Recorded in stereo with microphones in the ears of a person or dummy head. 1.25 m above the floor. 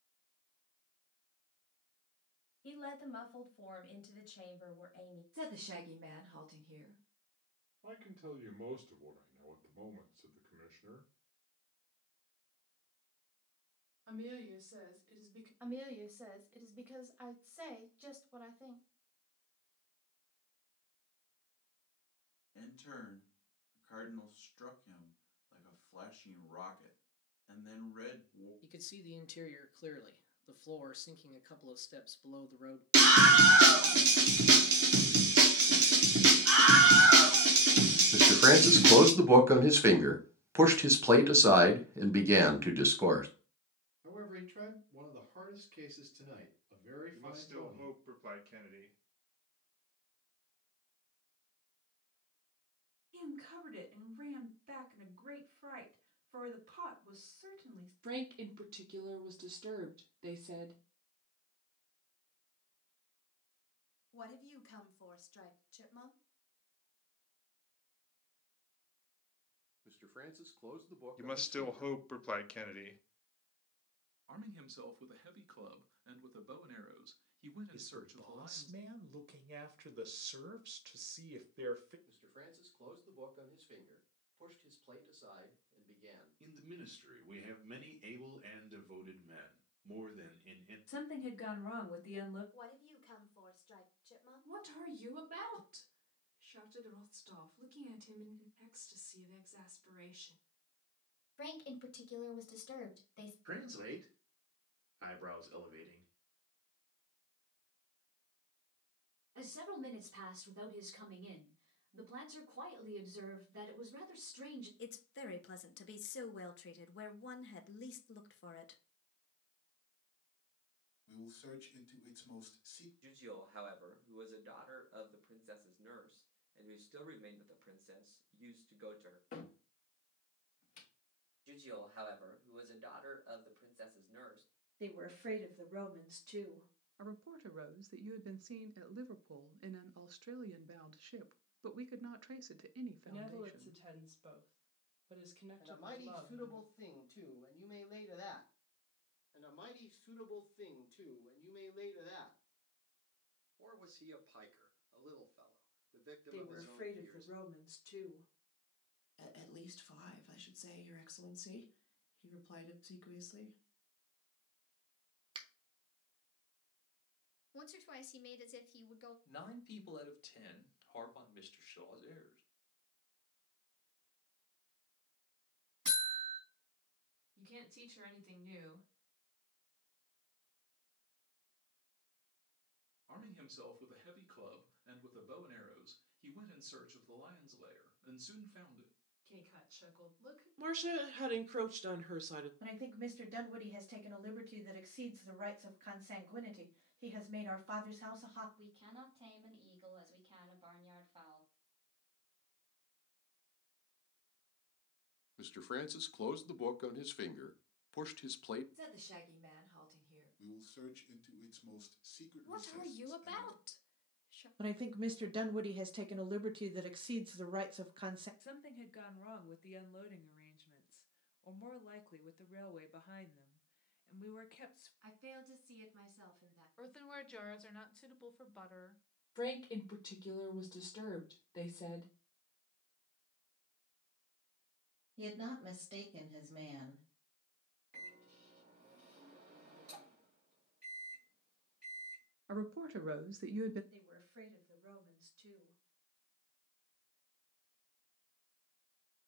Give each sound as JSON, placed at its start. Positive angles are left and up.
{"t": 2.6, "sound": "a woman speaking", "side_deg": 55, "distance_m": 1.8}
{"t": 5.3, "sound": "a woman speaking", "side_deg": -60, "distance_m": 0.9}
{"t": 7.8, "sound": "a man speaking", "side_deg": -70, "distance_m": 2.5}
{"t": 14.1, "sound": "a woman speaking", "side_deg": -85, "distance_m": 1.9}
{"t": 15.6, "sound": "a woman speaking", "side_deg": -10, "distance_m": 1.4}
{"t": 22.6, "sound": "a man speaking", "side_deg": 70, "distance_m": 1.5}
{"t": 28.6, "sound": "a man speaking", "side_deg": 55, "distance_m": 0.7}
{"t": 32.9, "sound": "a scream", "side_deg": -65, "distance_m": 1.3}
{"t": 38.1, "sound": "a man speaking", "side_deg": -10, "distance_m": 1.0}
{"t": 44.0, "sound": "a man speaking", "side_deg": -50, "distance_m": 3.0}
{"t": 47.1, "sound": "a man speaking", "side_deg": -45, "distance_m": 1.2}
{"t": 53.1, "sound": "a woman speaking", "side_deg": -50, "distance_m": 3.0}
{"t": 58.0, "sound": "a woman speaking", "side_deg": -45, "distance_m": 0.8}
{"t": 64.1, "sound": "a woman speaking", "side_deg": 75, "distance_m": 1.4}
{"t": 69.8, "sound": "a man speaking", "side_deg": -5, "distance_m": 0.8}
{"t": 71.2, "sound": "a man speaking", "side_deg": 15, "distance_m": 0.6}
{"t": 74.3, "sound": "a man speaking", "side_deg": -85, "distance_m": 0.7}
{"t": 77.7, "sound": "a man speaking", "side_deg": -55, "distance_m": 1.1}
{"t": 82.1, "sound": "a man speaking", "side_deg": -40, "distance_m": 2.0}
{"t": 86.4, "sound": "a man speaking", "side_deg": -35, "distance_m": 1.6}
{"t": 90.9, "sound": "a woman speaking", "side_deg": 80, "distance_m": 1.4}
{"t": 92.5, "sound": "a woman speaking", "side_deg": 35, "distance_m": 1.3}
{"t": 94.5, "sound": "a woman speaking", "side_deg": -50, "distance_m": 3.0}
{"t": 101.4, "sound": "a woman speaking", "side_deg": 60, "distance_m": 1.8}
{"t": 103.5, "sound": "a man speaking", "side_deg": -75, "distance_m": 2.5}
{"t": 109.3, "sound": "a woman speaking", "side_deg": -75, "distance_m": 2.0}
{"t": 114.8, "sound": "a woman speaking", "side_deg": 65, "distance_m": 1.1}
{"t": 121.1, "sound": "a man speaking", "side_deg": 70, "distance_m": 2.5}
{"t": 123.0, "sound": "a man speaking", "side_deg": -55, "distance_m": 1.0}
{"t": 129.3, "sound": "a cupboard door", "side_deg": 40, "distance_m": 1.0}
{"t": 131.5, "sound": "a man speaking", "side_deg": -80, "distance_m": 2.5}
{"t": 134.8, "sound": "a woman speaking", "side_deg": -55, "distance_m": 1.8}
{"t": 137.0, "sound": "a woman speaking", "side_deg": -75, "distance_m": 0.5}
{"t": 143.1, "sound": "a woman speaking", "side_deg": -35, "distance_m": 1.1}
{"t": 145.6, "sound": "a man speaking", "side_deg": 20, "distance_m": 1.4}
{"t": 149.3, "sound": "a man speaking", "side_deg": 65, "distance_m": 2.0}
{"t": 153.6, "sound": "a man speaking", "side_deg": -75, "distance_m": 1.3}
{"t": 156.3, "sound": "a woman speaking", "side_deg": 70, "distance_m": 2.5}
{"t": 159.2, "sound": "a woman speaking", "side_deg": 70, "distance_m": 1.4}
{"t": 165.3, "sound": "a finger snap", "side_deg": -30, "distance_m": 0.7}
{"t": 167.5, "sound": "a woman speaking", "side_deg": 65, "distance_m": 0.8}
{"t": 169.2, "sound": "a man speaking", "side_deg": 65, "distance_m": 1.5}
{"t": 175.8, "sound": "a buzzer", "side_deg": -45, "distance_m": 2.5}
{"t": 177.4, "sound": "a woman speaking", "side_deg": -55, "distance_m": 3.0}
{"t": 183.1, "sound": "a man speaking", "side_deg": -70, "distance_m": 1.7}
{"t": 189.2, "sound": "a woman speaking", "side_deg": -80, "distance_m": 2.5}
{"t": 190.6, "sound": "a woman speaking", "side_deg": -40, "distance_m": 0.7}
{"t": 192.6, "sound": "a woman speaking", "side_deg": -60, "distance_m": 2.0}
{"t": 198.6, "sound": "a woman speaking", "side_deg": -30, "distance_m": 1.8}
{"t": 205.4, "sound": "a man speaking", "side_deg": 60, "distance_m": 0.6}
{"t": 208.7, "sound": "a woman speaking", "side_deg": -65, "distance_m": 2.5}
{"t": 210.4, "sound": "a man speaking", "side_deg": 65, "distance_m": 1.2}
{"t": 212.4, "sound": "a woman speaking", "side_deg": 55, "distance_m": 1.0}
{"t": 214.6, "sound": "a woman speaking", "side_deg": -15, "distance_m": 0.5}
{"t": 218.4, "sound": "a woman speaking", "side_deg": 50, "distance_m": 0.8}
{"t": 225.0, "sound": "a woman speaking", "side_deg": -75, "distance_m": 2.0}
{"t": 226.8, "sound": "a woman speaking", "side_deg": 10, "distance_m": 0.7}
{"t": 229.3, "sound": "a woman speaking", "side_deg": 25, "distance_m": 1.2}
{"t": 235.2, "sound": "a woman speaking", "side_deg": -30, "distance_m": 1.8}
{"t": 237.9, "sound": "a microwave", "side_deg": -50, "distance_m": 2.5}
{"t": 242.5, "sound": "a woman speaking", "side_deg": -60, "distance_m": 0.6}
{"t": 243.9, "sound": "a woman speaking", "side_deg": -75, "distance_m": 1.6}